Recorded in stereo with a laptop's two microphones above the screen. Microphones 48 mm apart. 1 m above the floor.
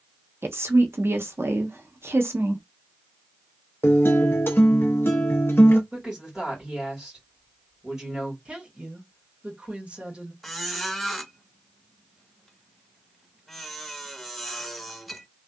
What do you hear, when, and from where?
0.4 s a woman speaking: 55° right (ahead or behind), 0.5 m
3.8 s a guitar: 50° left (ahead or behind), 0.6 m
5.9 s a woman speaking: 5° right (ahead or behind), 1.5 m
8.4 s a woman speaking: 25° right (ahead or behind), 0.9 m
10.4 s a squeak: 5° left (ahead or behind), 0.8 m